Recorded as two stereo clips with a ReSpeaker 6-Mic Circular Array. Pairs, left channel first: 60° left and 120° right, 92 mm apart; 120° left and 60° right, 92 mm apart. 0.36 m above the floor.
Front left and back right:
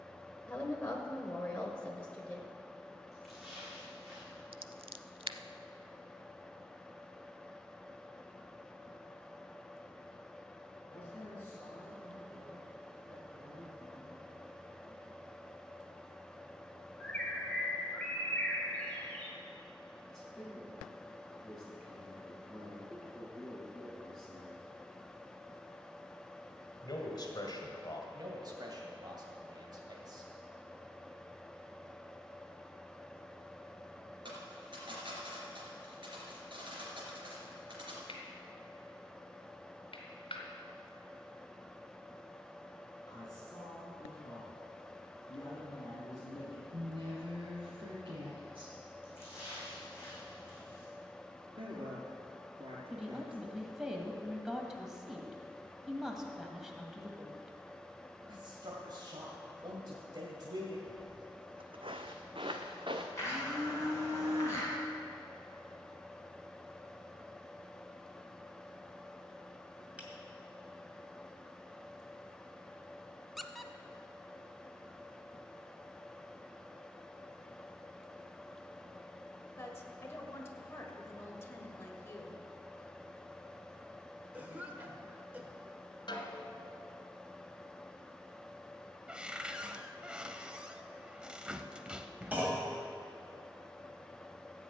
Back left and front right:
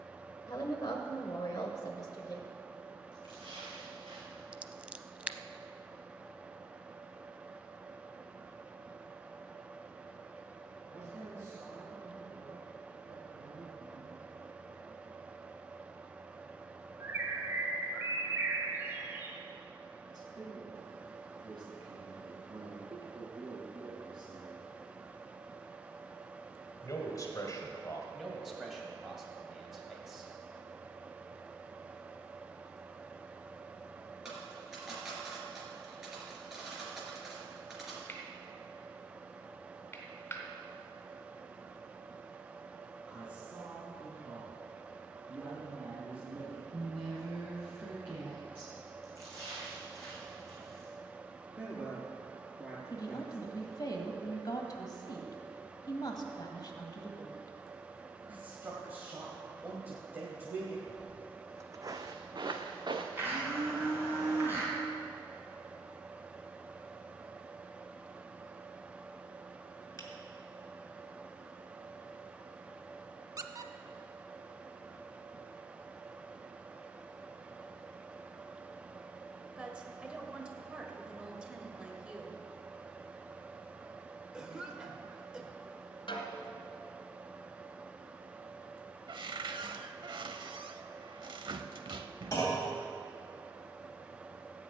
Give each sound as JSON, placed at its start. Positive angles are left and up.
{"t": 0.5, "sound": "a woman speaking", "azimuth_deg": 125, "distance_m": 1.1}
{"t": 3.1, "sound": "a splash", "azimuth_deg": -30, "distance_m": 4.5}
{"t": 4.5, "sound": "scissors", "azimuth_deg": -140, "distance_m": 0.6}
{"t": 10.9, "sound": "a woman speaking", "azimuth_deg": -5, "distance_m": 4.5}
{"t": 17.0, "sound": "a bird", "azimuth_deg": -5, "distance_m": 1.9}
{"t": 20.1, "sound": "a man speaking", "azimuth_deg": -25, "distance_m": 4.5}
{"t": 26.8, "sound": "a man speaking", "azimuth_deg": 80, "distance_m": 2.0}
{"t": 28.1, "sound": "a man speaking", "azimuth_deg": -150, "distance_m": 2.5}
{"t": 34.2, "sound": "a dropped coin", "azimuth_deg": -145, "distance_m": 3.5}
{"t": 38.1, "sound": "cutlery clinking", "azimuth_deg": 55, "distance_m": 2.5}
{"t": 43.1, "sound": "a man speaking", "azimuth_deg": 15, "distance_m": 3.5}
{"t": 46.7, "sound": "a woman speaking", "azimuth_deg": -135, "distance_m": 3.0}
{"t": 49.0, "sound": "a splash", "azimuth_deg": -5, "distance_m": 5.0}
{"t": 51.6, "sound": "a man speaking", "azimuth_deg": -140, "distance_m": 5.0}
{"t": 52.9, "sound": "a woman speaking", "azimuth_deg": 155, "distance_m": 1.8}
{"t": 58.3, "sound": "a man speaking", "azimuth_deg": -125, "distance_m": 1.6}
{"t": 60.9, "sound": "footsteps", "azimuth_deg": -155, "distance_m": 0.5}
{"t": 63.2, "sound": "a blender", "azimuth_deg": 5, "distance_m": 3.5}
{"t": 70.0, "sound": "a finger snap", "azimuth_deg": 165, "distance_m": 2.0}
{"t": 73.4, "sound": "a squeak", "azimuth_deg": -30, "distance_m": 0.6}
{"t": 79.6, "sound": "a woman speaking", "azimuth_deg": 10, "distance_m": 1.5}
{"t": 84.3, "sound": "a cough", "azimuth_deg": -120, "distance_m": 1.4}
{"t": 86.1, "sound": "a snare drum", "azimuth_deg": 95, "distance_m": 1.6}
{"t": 89.1, "sound": "a cupboard door", "azimuth_deg": -40, "distance_m": 0.7}
{"t": 92.3, "sound": "a clunk", "azimuth_deg": 170, "distance_m": 2.5}